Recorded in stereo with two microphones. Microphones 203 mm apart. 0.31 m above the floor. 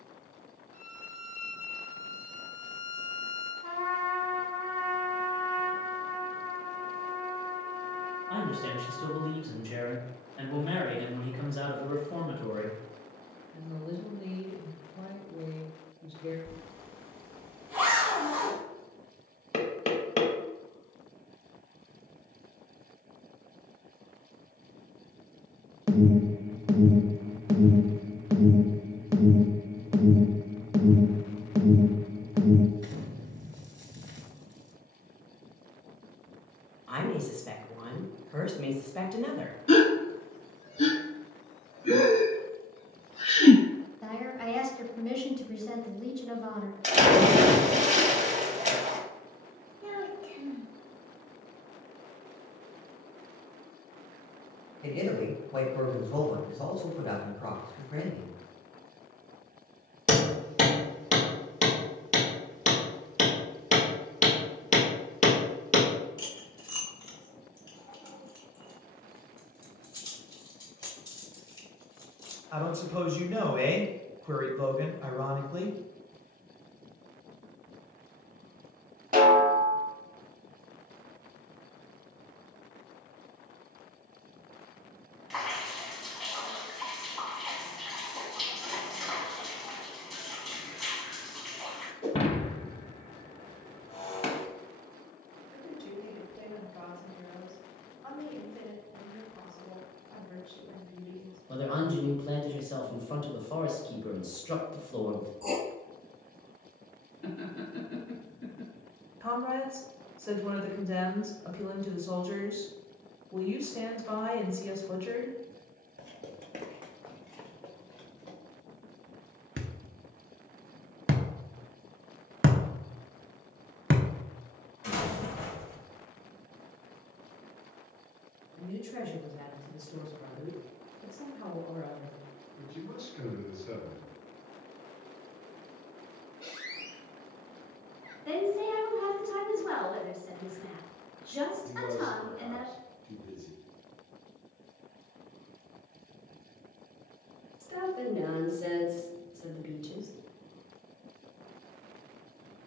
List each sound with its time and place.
0.7 s a violin: 10° left (ahead or behind), 1.3 m
3.6 s a trumpet: 20° left (ahead or behind), 1.4 m
8.3 s a man speaking: 30° left (ahead or behind), 1.5 m
13.5 s a woman speaking: 30° left (ahead or behind), 1.0 m
16.5 s a zipper: 10° right (ahead or behind), 0.8 m
19.5 s knocking: 35° left (ahead or behind), 0.7 m
25.9 s an alarm: 15° right (ahead or behind), 0.6 m
32.8 s an explosion: 60° right (ahead or behind), 0.5 m
36.9 s a woman speaking: 5° left (ahead or behind), 0.9 m
39.7 s a gasp: 35° left (ahead or behind), 0.6 m
44.0 s a woman speaking: centre (ahead or behind), 1.2 m
46.8 s a splash: 35° right (ahead or behind), 0.7 m
49.8 s a child speaking: 10° right (ahead or behind), 0.6 m
54.8 s a man speaking: 25° left (ahead or behind), 1.5 m
60.1 s hammering: 35° left (ahead or behind), 1.9 m
66.2 s cutlery clinking: 20° left (ahead or behind), 1.2 m
72.5 s a man speaking: 15° right (ahead or behind), 0.9 m
79.1 s a snare drum: 45° right (ahead or behind), 0.9 m
85.3 s dripping: centre (ahead or behind), 0.7 m
92.0 s breaking glass: 30° left (ahead or behind), 0.6 m
95.5 s a woman speaking: centre (ahead or behind), 1.3 m
101.5 s a woman speaking: 20° left (ahead or behind), 1.0 m
105.4 s writing: 50° right (ahead or behind), 0.8 m
107.2 s laughter: 45° left (ahead or behind), 1.9 m
109.2 s a woman speaking: 10° right (ahead or behind), 0.9 m
116.0 s footsteps: 70° right (ahead or behind), 1.0 m; by 118.4 s 30° left (ahead or behind), 1.7 m
119.6 s a thud: 75° right (ahead or behind), 0.5 m
124.8 s an explosion: 35° left (ahead or behind), 1.8 m
128.6 s a woman speaking: 45° left (ahead or behind), 1.6 m
132.6 s a man speaking: 50° left (ahead or behind), 2 m
136.4 s a squeak: 15° left (ahead or behind), 1.1 m
138.2 s a woman speaking: 10° right (ahead or behind), 1.6 m
141.6 s a man speaking: 40° left (ahead or behind), 1.7 m
147.6 s a woman speaking: 20° right (ahead or behind), 1.2 m